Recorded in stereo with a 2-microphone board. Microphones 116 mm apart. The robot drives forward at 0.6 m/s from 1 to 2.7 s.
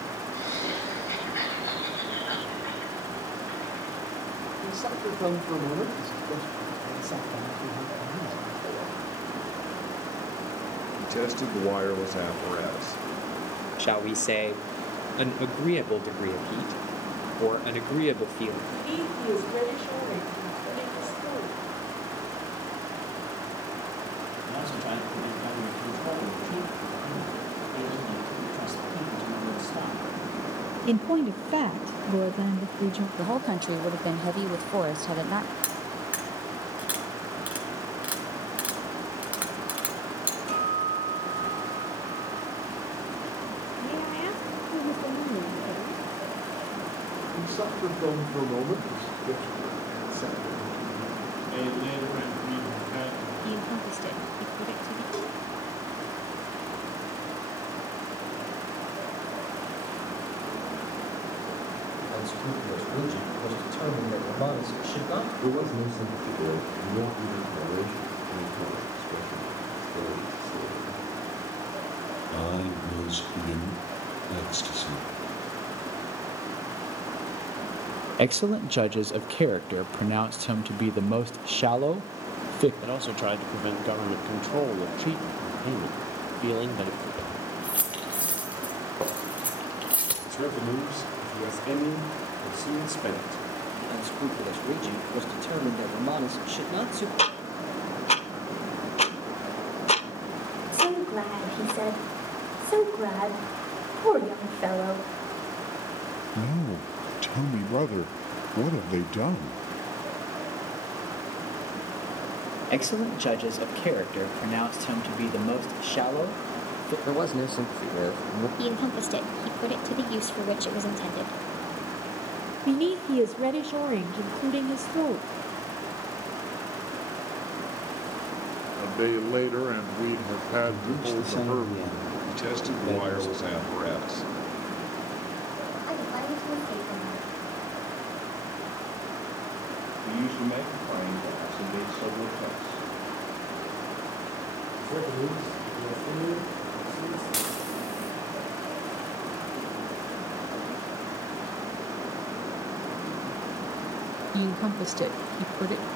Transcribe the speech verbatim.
Saxophone for a moment. This is just we tested the wireless apparatus. Shall we say an agreeable degree of heat or an agreeable feeling? Heat is reddish orange and turning to stone. Now it's trying to prevent having control of the heat. He doesn't like to trust the people to know where to stop. In point of fact, Lord Lambeth Regent, the whole country would have been heavy with forest had it not. May I ask who was the moon? We suffered them for a moment. A later and he encompassed it. He put it to the unscrupulous Regent was determined that Romanus should not. There was no sympathy or no even toleration for any kind of expression of authority. I was in ecstasy. Excellent judges of character pronounced him to be the most shallow, thick. It also tried to prevent government control of treatment and payment, feeling that it could. Its revenues, if he has any, will soon spend it. The unscrupulous Regent was determined that Romanus should not super. So glad, he said. So glad. Poor young fellow. No, tell me, brother, what have they done? Excellent judges of character pronounced him to be the most shallow. There was no sympathy there. He encompassed it. He put it to the use for which it was intended. Beneath he is reddish orange, including his throat. A day later, and we have had to hold the herb. We tested the wireless apparatus. I decided to escape from her. We used the magnifying glass and made several tests. He encompassed it. He put it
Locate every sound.
0.3 s laughter: 20° left (ahead or behind), 8.5 m
4.6 s a man speaking: 35° right (ahead or behind), 3 m
11.0 s a man speaking: 25° left (ahead or behind), 1.5 m
13.8 s a man speaking: 80° left, 1.1 m
18.7 s a woman speaking: 50° left (ahead or behind), 4.5 m
24.5 s a man speaking: 50° right (ahead or behind), 10 m
30.9 s a woman speaking: 55° right (ahead or behind), 0.9 m
33.2 s a woman speaking: 35° right (ahead or behind), 0.5 m
35.6 s cutlery clinking: 10° right (ahead or behind), 2.5 m
40.5 s a guitar: 55° right (ahead or behind), 7.5 m
43.8 s a woman speaking: 65° left (ahead or behind), 0.8 m
47.3 s a man speaking: 15° right (ahead or behind), 5 m
51.3 s a man speaking: 5° right (ahead or behind), 10 m
53.4 s a woman speaking: 65° left (ahead or behind), 1.5 m
55.1 s a bell: 10° left (ahead or behind), 8 m
62.0 s a man speaking: 45° left (ahead or behind), 5 m
65.4 s a man speaking: 80° right, 3 m
72.3 s a man speaking: 60° left (ahead or behind), 1.8 m
78.2 s a man speaking: 55° right (ahead or behind), 0.6 m
82.8 s a man speaking: 50° right (ahead or behind), 0.7 m
87.2 s keys jangling: 10° right (ahead or behind), 3 m
90.2 s a man speaking: 80° left, 3 m
93.8 s a man speaking: 60° right (ahead or behind), 2 m
97.2 s ticking: 60° left (ahead or behind), 0.9 m
100.7 s a woman speaking: 10° right (ahead or behind), 4.5 m
106.3 s a man speaking: 75° left (ahead or behind), 0.6 m
112.7 s a man speaking: 80° left, 1.7 m
117.1 s a man speaking: 40° left (ahead or behind), 1.1 m
118.6 s a woman speaking: 50° left (ahead or behind), 0.8 m
122.7 s a woman speaking: 60° right (ahead or behind), 0.8 m
128.8 s a man speaking: 30° right (ahead or behind), 1.0 m
130.7 s a man speaking: 70° left (ahead or behind), 2.5 m
132.3 s a man speaking: 5° left (ahead or behind), 3 m
135.9 s a woman speaking: 35° left (ahead or behind), 7 m
140.1 s a man speaking: 80° right, 2.5 m
144.8 s a man speaking: 50° right (ahead or behind), 4 m
147.3 s dishes clattering: centre (ahead or behind), 5 m
154.3 s a woman speaking: 30° right (ahead or behind), 1.2 m